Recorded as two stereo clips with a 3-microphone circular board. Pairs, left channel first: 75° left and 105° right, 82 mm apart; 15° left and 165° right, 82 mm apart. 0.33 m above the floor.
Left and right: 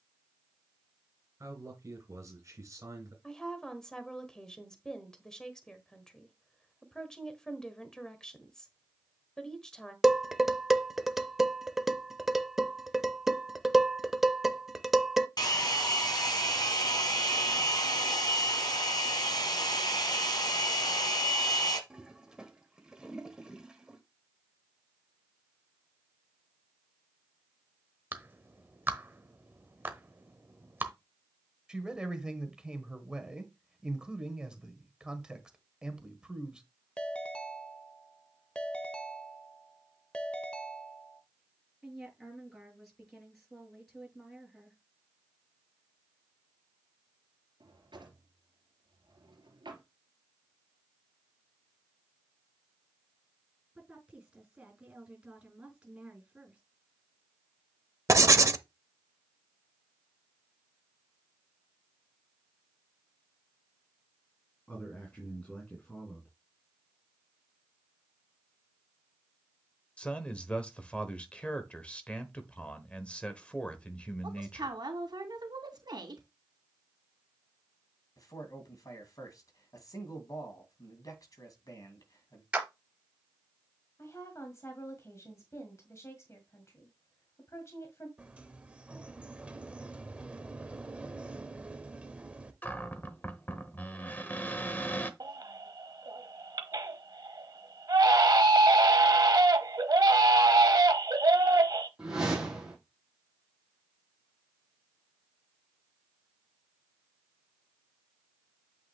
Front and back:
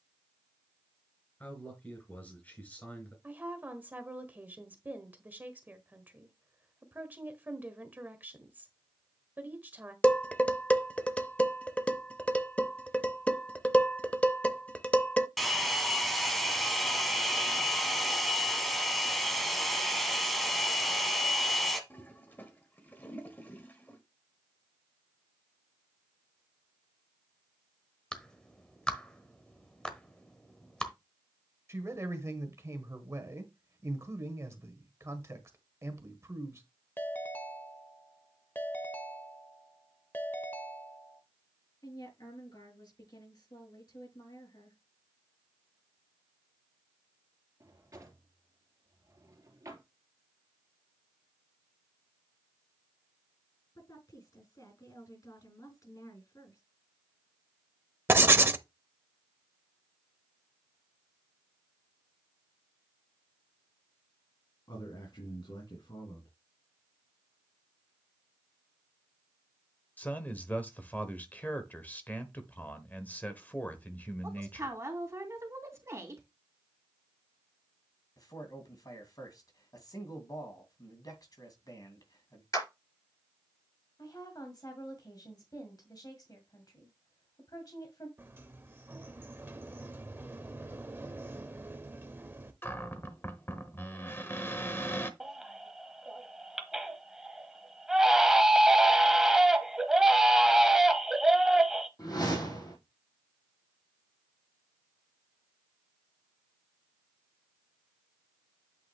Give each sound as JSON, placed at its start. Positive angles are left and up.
{"t": 1.4, "sound": "a man speaking", "azimuth_deg": -50, "distance_m": 3.5}
{"t": 3.2, "sound": "a woman speaking", "azimuth_deg": 150, "distance_m": 1.3}
{"t": 10.0, "sound": "dishes clattering", "azimuth_deg": -25, "distance_m": 0.5}
{"t": 15.4, "sound": "a hair dryer", "azimuth_deg": 105, "distance_m": 1.5}
{"t": 21.9, "sound": "a toilet flushing", "azimuth_deg": -30, "distance_m": 1.2}
{"t": 28.1, "sound": "a clap", "azimuth_deg": -60, "distance_m": 1.0}
{"t": 31.7, "sound": "a man speaking", "azimuth_deg": -175, "distance_m": 1.4}
{"t": 37.0, "sound": "a ringtone", "azimuth_deg": 20, "distance_m": 0.6}
{"t": 41.8, "sound": "a woman speaking", "azimuth_deg": -15, "distance_m": 5.0}
{"t": 47.6, "sound": "a drawer", "azimuth_deg": -120, "distance_m": 2.5}
{"t": 53.8, "sound": "a woman speaking", "azimuth_deg": -30, "distance_m": 5.5}
{"t": 58.1, "sound": "writing", "azimuth_deg": -125, "distance_m": 0.5}
{"t": 64.7, "sound": "a man speaking", "azimuth_deg": 0, "distance_m": 3.0}
{"t": 70.0, "sound": "a man speaking", "azimuth_deg": 30, "distance_m": 1.1}
{"t": 74.2, "sound": "a woman speaking", "azimuth_deg": -120, "distance_m": 2.5}
{"t": 78.2, "sound": "a man speaking", "azimuth_deg": 40, "distance_m": 2.5}
{"t": 82.5, "sound": "a clap", "azimuth_deg": -30, "distance_m": 4.5}
{"t": 84.0, "sound": "a woman speaking", "azimuth_deg": 30, "distance_m": 1.9}
{"t": 88.2, "sound": "a sliding door", "azimuth_deg": -160, "distance_m": 0.9}
{"t": 92.6, "sound": "a cupboard door", "azimuth_deg": 35, "distance_m": 1.0}
{"t": 95.2, "sound": "a baby crying", "azimuth_deg": -85, "distance_m": 0.8}
{"t": 102.0, "sound": "a whoosh", "azimuth_deg": -25, "distance_m": 3.0}